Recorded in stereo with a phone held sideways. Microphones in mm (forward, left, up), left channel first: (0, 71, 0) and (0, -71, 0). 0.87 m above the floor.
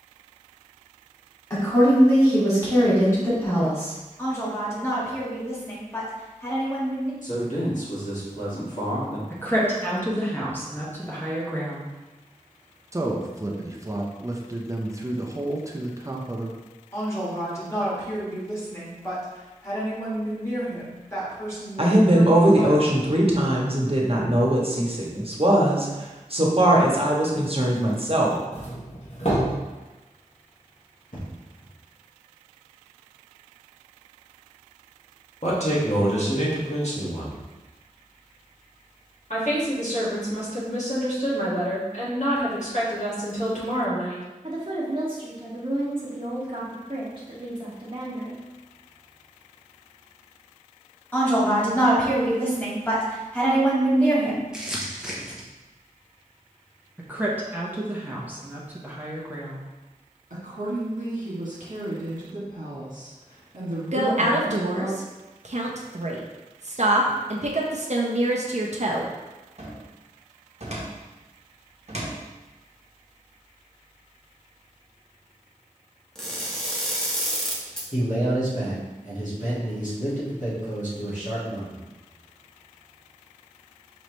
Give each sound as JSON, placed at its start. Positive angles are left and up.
{"t": 1.5, "sound": "a woman speaking", "side_deg": 20, "distance_m": 2.0}
{"t": 4.2, "sound": "a woman speaking", "side_deg": 20, "distance_m": 1.7}
{"t": 7.2, "sound": "a man speaking", "side_deg": 65, "distance_m": 1.8}
{"t": 9.3, "sound": "a woman speaking", "side_deg": 15, "distance_m": 1.2}
{"t": 12.9, "sound": "a man speaking", "side_deg": -20, "distance_m": 0.5}
{"t": 16.9, "sound": "a woman speaking", "side_deg": 20, "distance_m": 1.6}
{"t": 21.8, "sound": "a woman speaking", "side_deg": -45, "distance_m": 0.9}
{"t": 28.5, "sound": "a doorbell", "side_deg": 50, "distance_m": 1.3}
{"t": 31.1, "sound": "an explosion", "side_deg": 70, "distance_m": 1.3}
{"t": 35.4, "sound": "a man speaking", "side_deg": 50, "distance_m": 1.4}
{"t": 39.3, "sound": "a woman speaking", "side_deg": 60, "distance_m": 1.7}
{"t": 44.4, "sound": "a woman speaking", "side_deg": -35, "distance_m": 0.9}
{"t": 51.1, "sound": "a woman speaking", "side_deg": 15, "distance_m": 1.6}
{"t": 54.5, "sound": "crumpling", "side_deg": -5, "distance_m": 0.8}
{"t": 57.0, "sound": "a woman speaking", "side_deg": -10, "distance_m": 0.9}
{"t": 60.3, "sound": "a woman speaking", "side_deg": -65, "distance_m": 1.7}
{"t": 63.9, "sound": "a woman speaking", "side_deg": -55, "distance_m": 0.6}
{"t": 69.6, "sound": "a cupboard door", "side_deg": -50, "distance_m": 1.0}
{"t": 76.2, "sound": "crushing", "side_deg": 5, "distance_m": 1.0}
{"t": 77.9, "sound": "a man speaking", "side_deg": 60, "distance_m": 1.7}